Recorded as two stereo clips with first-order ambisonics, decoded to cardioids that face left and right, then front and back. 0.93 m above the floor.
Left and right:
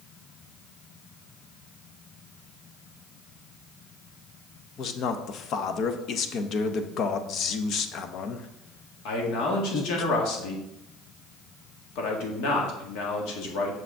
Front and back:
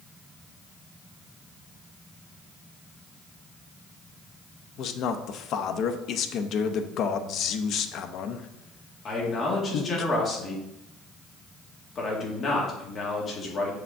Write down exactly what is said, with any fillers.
Was not the father of Iskander the god Zeus Ammon? I acknowledge his generosity, but I do not acknowledge his right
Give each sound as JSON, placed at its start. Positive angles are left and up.
{"t": 4.8, "sound": "a man speaking", "azimuth_deg": 40, "distance_m": 0.6}
{"t": 9.1, "sound": "a man speaking", "azimuth_deg": 65, "distance_m": 1.6}